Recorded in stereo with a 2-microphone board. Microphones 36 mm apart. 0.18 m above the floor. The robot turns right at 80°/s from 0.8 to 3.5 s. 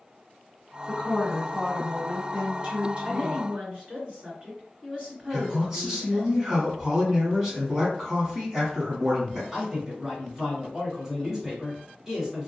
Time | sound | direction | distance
0.9 | a woman speaking | 85° left | 1.5 m
3.0 | a woman speaking | 175° right | 1.9 m
5.3 | a man speaking | 15° right (ahead or behind) | 1.2 m
9.5 | a man speaking | 10° right (ahead or behind) | 1.9 m